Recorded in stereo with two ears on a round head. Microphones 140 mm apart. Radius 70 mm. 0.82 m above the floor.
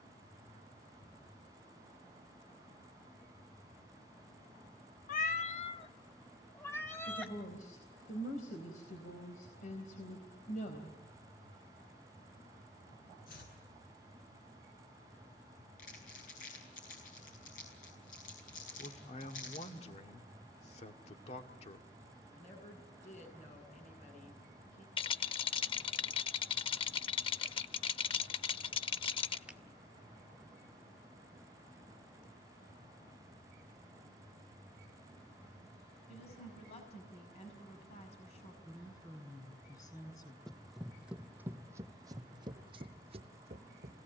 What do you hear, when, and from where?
5.1 s a cat meowing: 55° left (ahead or behind), 0.6 m; by 7.4 s 10° left (ahead or behind), 1.8 m
7.1 s a woman speaking: 60° left (ahead or behind), 4 m
13.3 s chopping: 70° left (ahead or behind), 9.5 m
15.8 s crumpling: 65° left (ahead or behind), 9.5 m
18.8 s a man speaking: 45° left (ahead or behind), 2 m
22.3 s a woman speaking: 50° left (ahead or behind), 9 m
25.0 s a rattle: 35° left (ahead or behind), 0.6 m
29.5 s a finger snap: 10° right (ahead or behind), 1.2 m
36.1 s a woman speaking: 45° left (ahead or behind), 7 m
38.6 s a woman speaking: 25° left (ahead or behind), 7 m
40.5 s running footsteps: 5° left (ahead or behind), 1.6 m; by 44.0 s 50° right (ahead or behind), 2 m